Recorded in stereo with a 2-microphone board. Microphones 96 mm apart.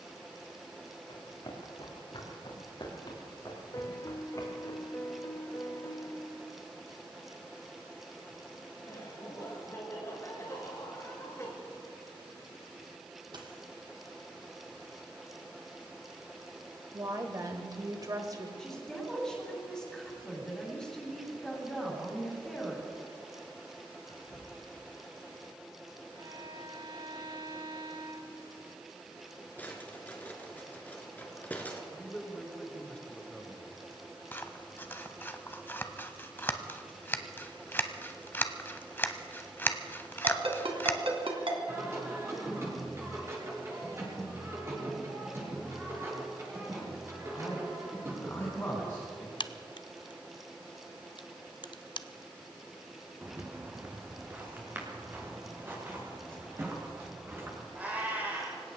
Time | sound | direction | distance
1.1 | running footsteps | 60° left (ahead or behind) | 5 m
3.7 | a piano | 35° left (ahead or behind) | 0.8 m
8.8 | laughter | 30° left (ahead or behind) | 5.5 m
13.3 | a dropped coin | 50° right (ahead or behind) | 2.5 m
16.9 | a woman speaking | 40° right (ahead or behind) | 1.7 m
18.6 | a woman speaking | 5° left (ahead or behind) | 7.5 m
24.1 | whispering | 65° left (ahead or behind) | 5 m
26.2 | a violin | 50° right (ahead or behind) | 2 m
29.6 | a drawer | 20° left (ahead or behind) | 1.9 m
31.9 | a man speaking | 10° left (ahead or behind) | 2 m
34.3 | scissors | 20° left (ahead or behind) | 0.9 m
40.2 | a ringtone | 70° right (ahead or behind) | 2.5 m
41.7 | singing | 30° right (ahead or behind) | 7.5 m
47.3 | a man speaking | 25° left (ahead or behind) | 4 m
49.4 | a crack | 55° left (ahead or behind) | 0.5 m
53.2 | footsteps | 15° right (ahead or behind) | 2.5 m
57.8 | a cat meowing | 15° right (ahead or behind) | 4 m